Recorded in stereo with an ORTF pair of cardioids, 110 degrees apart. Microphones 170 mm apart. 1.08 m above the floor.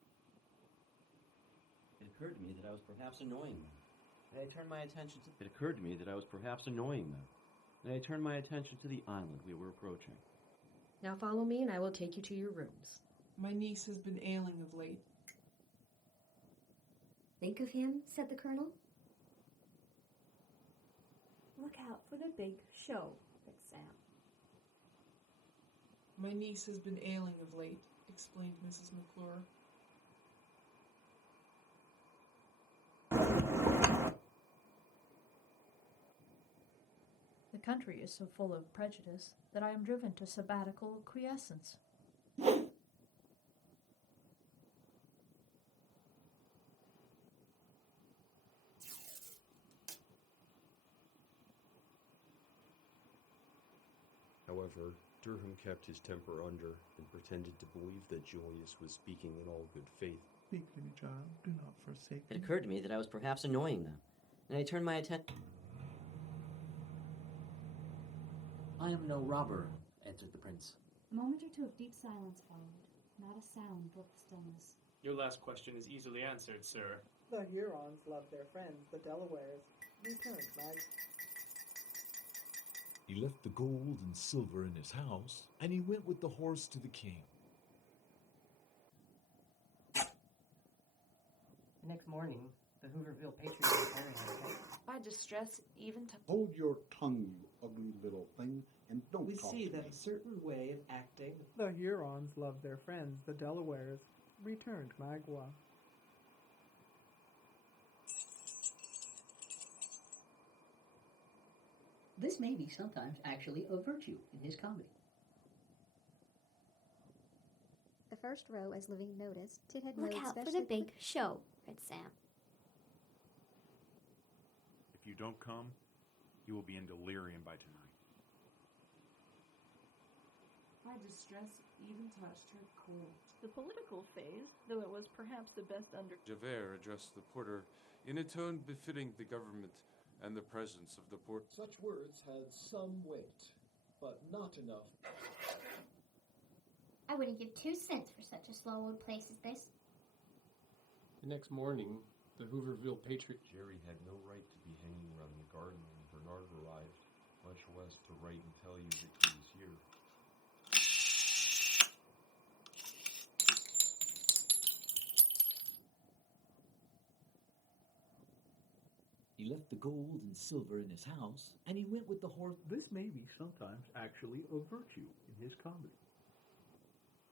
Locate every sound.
2.0 s a man speaking: 60° right, 1.7 m; by 5.3 s 5° left, 1.5 m
5.4 s a man speaking: 10° left, 0.6 m
11.0 s a woman speaking: 5° right, 1.0 m
13.4 s a woman speaking: 40° right, 1.5 m
15.3 s a finger snap: 10° right, 1.3 m
17.4 s a woman speaking: 55° right, 1.2 m
21.6 s a woman speaking: 5° right, 1.1 m
26.2 s a woman speaking: 35° right, 1.4 m
33.1 s a bell: 15° right, 0.9 m
37.5 s a woman speaking: 65° left, 0.7 m
42.4 s a whoosh: 40° right, 0.7 m
48.8 s tape being pulled: 65° right, 1.7 m
54.5 s a man speaking: 45° left, 0.6 m
60.5 s a man speaking: 45° right, 0.8 m
62.3 s a man speaking: straight ahead, 0.8 m
65.3 s a microwave: 40° right, 0.6 m
68.8 s a man speaking: 25° right, 1.1 m
71.1 s a woman speaking: 70° right, 2 m
75.0 s a man speaking: 40° right, 1.2 m
77.3 s a woman speaking: 15° right, 1.3 m
79.8 s cutlery clinking: 5° right, 0.5 m
83.1 s a man speaking: 45° left, 0.6 m
89.9 s tearing paper: 15° left, 1.1 m
91.8 s a man speaking: 5° right, 1.5 m
93.5 s dishes clattering: 20° right, 0.6 m
94.9 s a woman speaking: 5° right, 1.2 m
96.3 s a man speaking: 45° right, 1.0 m
99.2 s a man speaking: 40° right, 1.3 m
101.6 s a woman speaking: 15° left, 0.6 m
108.1 s keys jangling: 55° left, 0.7 m
112.2 s a man speaking: 65° right, 1.9 m
118.1 s a woman speaking: 20° left, 0.5 m
120.0 s a woman speaking: straight ahead, 0.8 m
124.9 s a man speaking: 10° left, 0.6 m
130.8 s a woman speaking: 70° right, 2 m
133.4 s a woman speaking: 10° right, 0.7 m
136.3 s a man speaking: straight ahead, 0.6 m
141.5 s a man speaking: 35° right, 1.4 m
145.0 s a zipper: 65° right, 1.8 m
147.1 s a woman speaking: 65° right, 1.8 m
151.2 s a man speaking: 30° right, 0.9 m
153.4 s a man speaking: 5° right, 1.4 m
158.9 s a camera shutter: 5° left, 0.8 m
163.4 s a clink: 35° right, 1.3 m
169.4 s a man speaking: 35° right, 0.8 m
172.6 s a man speaking: 15° left, 0.6 m